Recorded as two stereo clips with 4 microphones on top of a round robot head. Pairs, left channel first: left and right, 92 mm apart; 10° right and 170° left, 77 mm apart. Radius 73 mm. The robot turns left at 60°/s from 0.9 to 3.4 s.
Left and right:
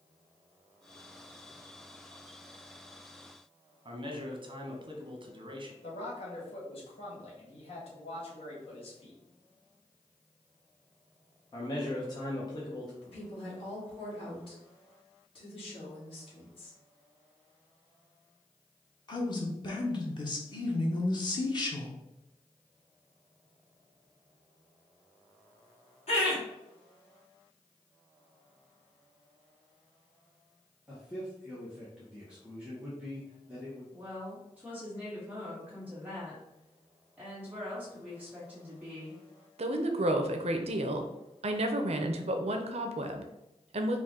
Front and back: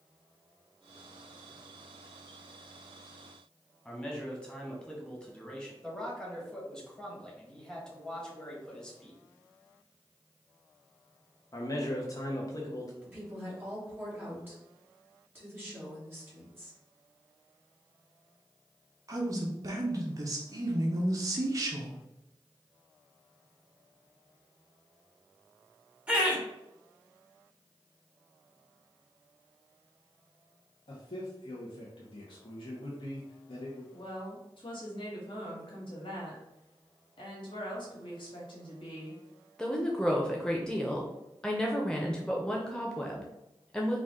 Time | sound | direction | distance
3.9 | a man speaking | 85° right | 1.0 m
5.8 | a man speaking | 70° left | 1.7 m
11.5 | a man speaking | 35° left | 0.7 m
13.0 | a woman speaking | 110° left | 2.5 m
19.1 | a man speaking | 130° left | 0.9 m
26.1 | laughter | 100° left | 2 m
30.9 | a man speaking | 10° right | 0.9 m
33.9 | a woman speaking | 10° right | 1.7 m
39.6 | a woman speaking | 90° right | 0.5 m